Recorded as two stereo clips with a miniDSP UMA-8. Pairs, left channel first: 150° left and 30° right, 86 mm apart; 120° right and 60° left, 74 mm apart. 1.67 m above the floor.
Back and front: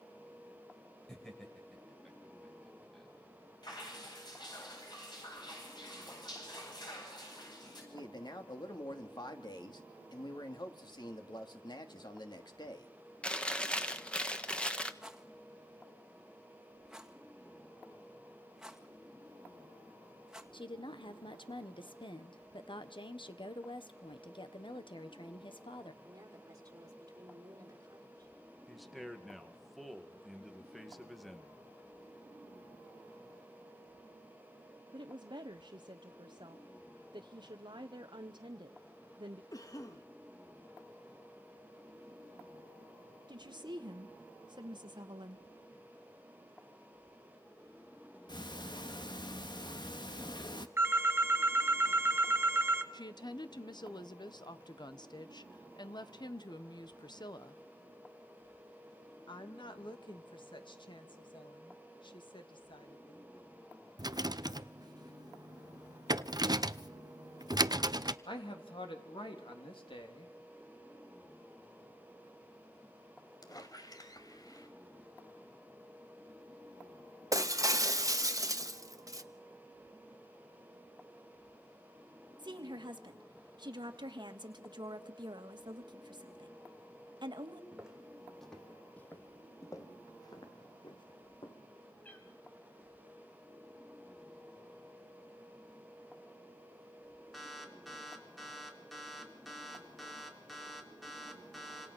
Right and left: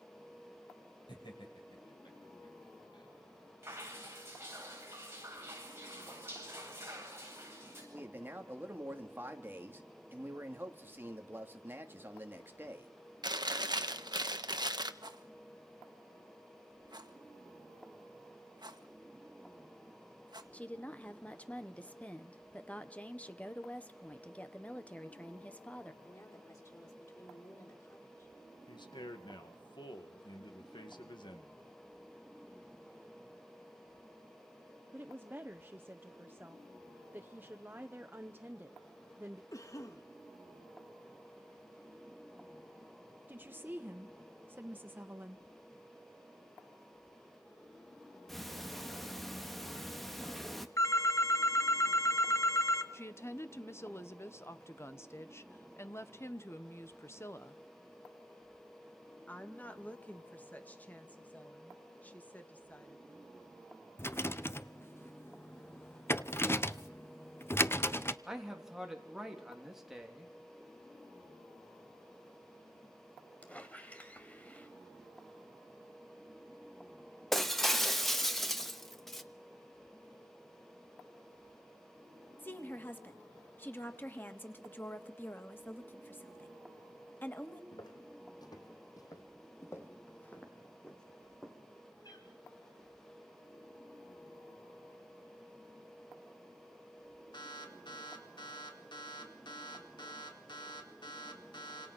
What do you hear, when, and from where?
1.1 s laughter: 125° right, 6.5 m; by 3.1 s 120° right, 9 m
3.6 s dripping: 115° left, 9 m
7.9 s a man speaking: 120° left, 2.5 m
13.2 s chewing: 75° left, 1.4 m
15.0 s a rattle: 55° left, 1.8 m
20.5 s a woman speaking: 170° left, 1.4 m
26.0 s a woman speaking: 75° right, 6.5 m
28.7 s a man speaking: 120° right, 2 m
34.9 s a woman speaking: 5° right, 1.0 m
39.5 s a cough: 165° right, 2 m
43.3 s a woman speaking: 5° right, 1.2 m
48.3 s ticking: 150° left, 1.5 m
50.8 s a phone ringing: 85° right, 1.3 m
52.9 s a woman speaking: 175° right, 1.2 m
59.3 s a woman speaking: 170° left, 2 m
64.0 s a rattle: 65° right, 0.7 m
68.2 s a man speaking: 145° left, 3.5 m
73.4 s a squeak: 170° left, 2 m
77.3 s breaking glass: 35° right, 1.1 m
82.4 s a woman speaking: 60° right, 2.5 m
87.7 s footsteps: 110° right, 4 m; by 91.6 s 150° left, 4.5 m
92.0 s a cat meowing: 140° right, 4.5 m
97.3 s an alarm: 120° right, 4 m